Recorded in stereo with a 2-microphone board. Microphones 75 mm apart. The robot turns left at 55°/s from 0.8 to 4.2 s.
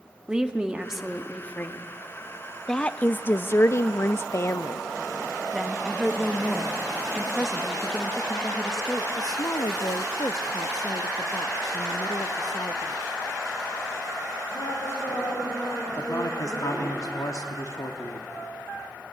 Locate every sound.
0.3 s a woman speaking: 165° right, 1.3 m; by 1.9 s 130° left, 1.3 m
2.7 s a woman speaking: 165° left, 0.6 m; by 4.8 s 80° left, 0.6 m
5.5 s a woman speaking: 5° left (ahead or behind), 1.2 m
9.2 s a woman speaking: 55° left (ahead or behind), 0.6 m
14.5 s a woman speaking: 55° left (ahead or behind), 10 m
16.0 s a man speaking: 50° left (ahead or behind), 1.5 m